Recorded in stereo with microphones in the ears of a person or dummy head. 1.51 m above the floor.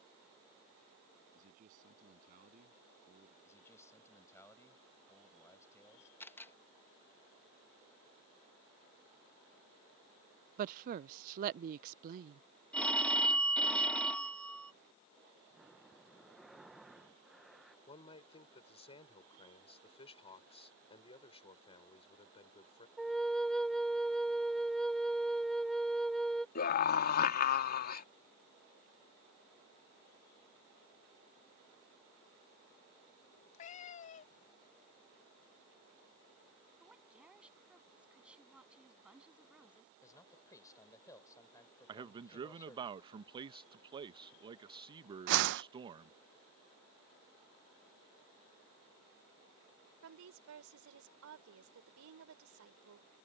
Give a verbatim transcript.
Is it just sentimentality? Old, is it just sentimentality? Old wives' tales? But first, let me explain. One might think that the sandhill cranes, the fishhawks, and the other shore families would have been good friends. For what garish purpose could she want to use bunches of roses? Is not the priest on the hill sometimes? I have been driven about from place to place like a seabird in a storm. From these verses, it is obvious that the being of a disciple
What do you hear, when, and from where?
1.4 s a man speaking: 45° right (ahead or behind)
3.5 s a man speaking: 20° left (ahead or behind)
6.2 s a camera shutter: 15° left (ahead or behind)
10.6 s a woman speaking: 45° right (ahead or behind)
12.7 s a phone ringing: 10° left (ahead or behind)
15.5 s breathing: centre (ahead or behind)
17.9 s a man speaking: 30° left (ahead or behind)
23.0 s a flute: 5° left (ahead or behind)
26.6 s a scream: 50° left (ahead or behind)
33.3 s a cat meowing: 30° left (ahead or behind)
36.8 s a woman speaking: 5° right (ahead or behind)
40.0 s a man speaking: 20° left (ahead or behind)
41.9 s a man speaking: 25° right (ahead or behind)
45.3 s a whoosh: 65° right (ahead or behind)
50.0 s a woman speaking: 80° right